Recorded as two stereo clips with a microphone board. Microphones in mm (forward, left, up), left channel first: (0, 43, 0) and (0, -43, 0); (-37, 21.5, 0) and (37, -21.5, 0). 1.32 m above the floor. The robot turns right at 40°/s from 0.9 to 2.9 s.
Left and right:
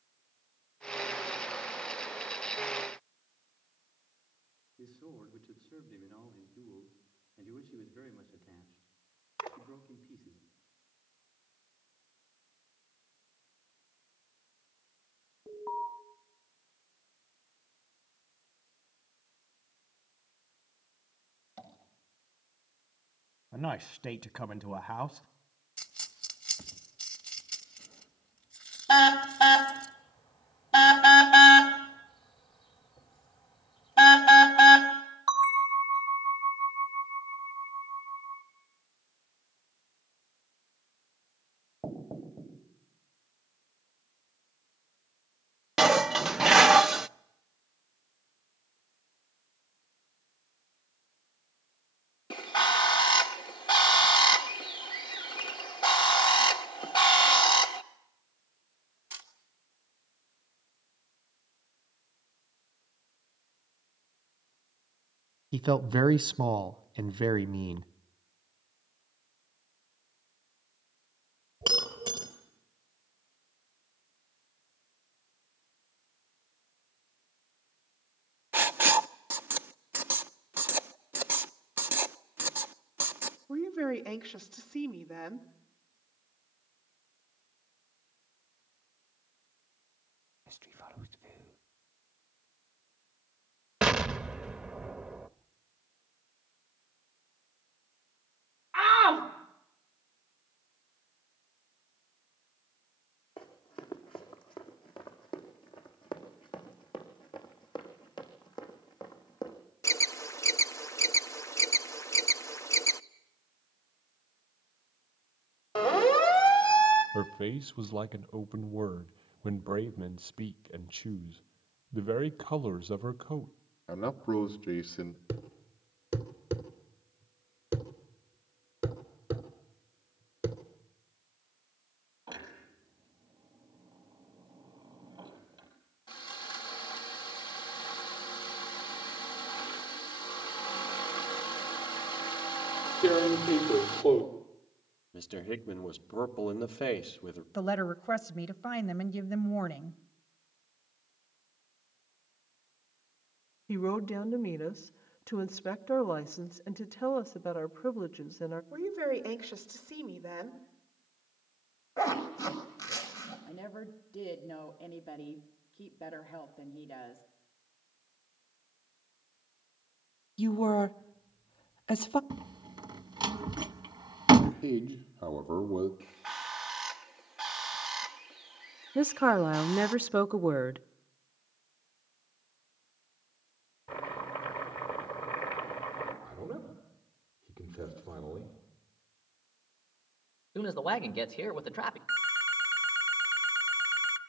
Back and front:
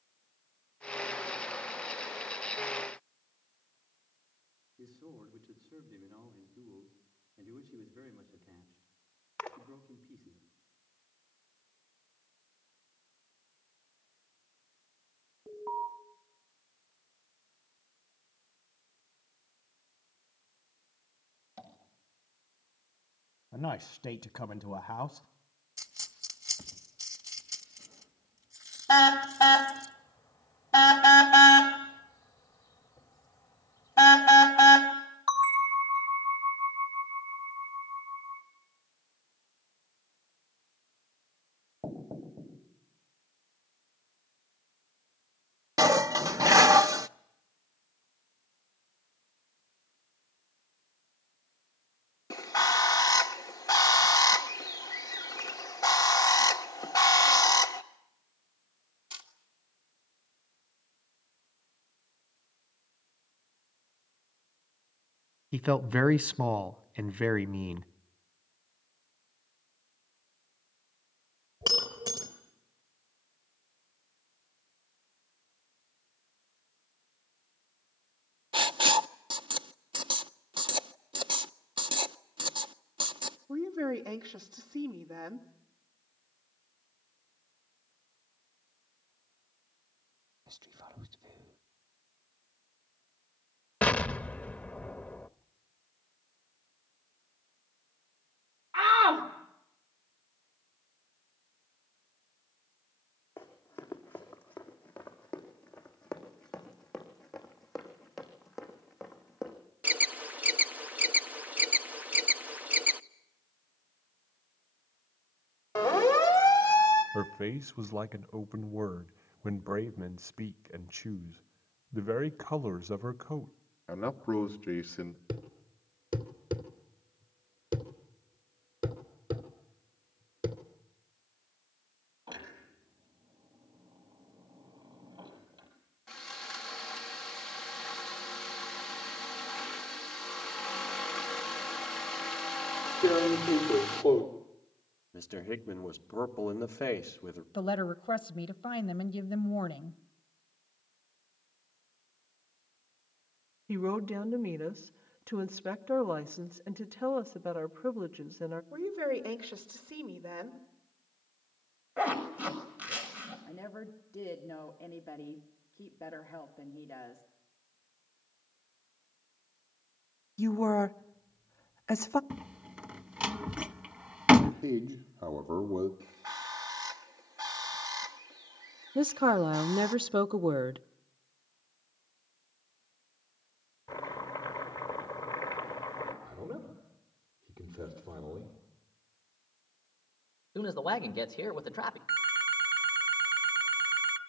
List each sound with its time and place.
4.8 s a man speaking: 10° left, 4.5 m
9.4 s a splash: 75° left, 2.0 m
15.5 s an alarm: 25° left, 6.5 m
21.6 s tapping: 25° left, 9 m
23.5 s a man speaking: 175° left, 0.6 m
25.8 s a dropped coin: 15° left, 2 m
28.9 s a car horn: 95° left, 3.5 m
35.3 s a bell: 50° right, 2.5 m
41.8 s knocking: 5° left, 4.5 m
45.8 s dishes clattering: 5° right, 0.6 m
52.3 s a bird: 110° left, 1.1 m
59.1 s a camera shutter: 25° right, 2 m
65.5 s a man speaking: 100° right, 0.7 m
71.6 s breaking glass: 60° right, 4 m
78.5 s writing: 25° right, 0.6 m
83.5 s a woman speaking: 5° left, 2.5 m
90.5 s whispering: 35° right, 0.5 m
93.8 s an explosion: 160° right, 0.7 m
98.7 s a shout: 10° right, 3.5 m
103.4 s running footsteps: 85° left, 5.5 m; by 109.6 s 50° left, 6 m
109.8 s an alarm: 40° left, 0.7 m
115.8 s a siren: 95° left, 6 m
117.1 s a man speaking: 85° right, 0.6 m
123.9 s a man speaking: 80° left, 1.3 m
125.3 s a thud: 30° right, 3 m
132.3 s a clunk: 55° right, 8 m
136.1 s sawing: 65° left, 1.7 m
143.0 s tearing paper: 100° left, 3.5 m
145.1 s a man speaking: 95° left, 1.8 m
147.5 s a woman speaking: 140° left, 1.0 m
153.7 s a woman speaking: 30° left, 1.2 m
158.7 s a woman speaking: 35° right, 3 m
162.0 s a zipper: 45° left, 7 m
163.5 s a woman speaking: 95° left, 1.9 m
170.4 s a woman speaking: 90° left, 0.8 m
172.3 s a door slam: 100° right, 0.8 m
174.6 s a man speaking: 65° right, 2.5 m
176.0 s a bird: 5° right, 0.9 m
178.9 s a woman speaking: 20° right, 0.7 m
183.9 s chopping: 100° left, 5.5 m
186.2 s a man speaking: 15° right, 5 m
190.6 s a man speaking: 115° left, 2.5 m
192.1 s a phone ringing: 50° right, 1.7 m